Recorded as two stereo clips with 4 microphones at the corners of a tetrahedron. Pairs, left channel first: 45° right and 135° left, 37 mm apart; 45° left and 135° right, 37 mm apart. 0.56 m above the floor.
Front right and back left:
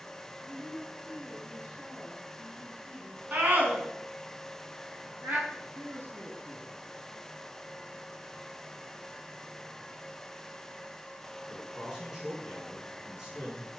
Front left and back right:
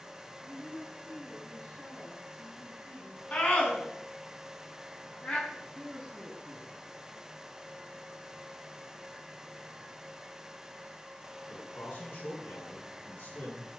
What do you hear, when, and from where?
0.4 s a woman speaking: 65° left, 5.5 m
3.3 s a scream: 90° left, 5 m
5.5 s a man speaking: 145° left, 5 m
11.5 s a man speaking: 55° left, 8 m